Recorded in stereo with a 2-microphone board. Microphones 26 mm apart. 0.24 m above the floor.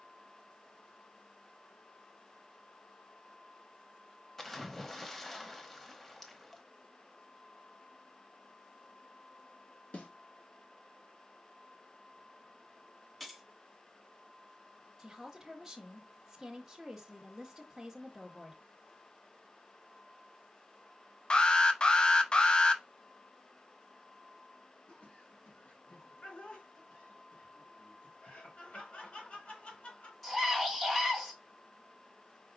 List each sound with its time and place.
4.4 s a splash: 10° left (ahead or behind), 1.0 m
9.9 s a snare drum: 65° left (ahead or behind), 2.5 m
13.2 s keys jangling: centre (ahead or behind), 1.3 m
15.0 s a woman speaking: 15° right (ahead or behind), 1.1 m
21.3 s an alarm: 35° left (ahead or behind), 0.7 m
24.9 s laughter: 50° left (ahead or behind), 3.5 m
30.2 s a scream: 5° left (ahead or behind), 1.6 m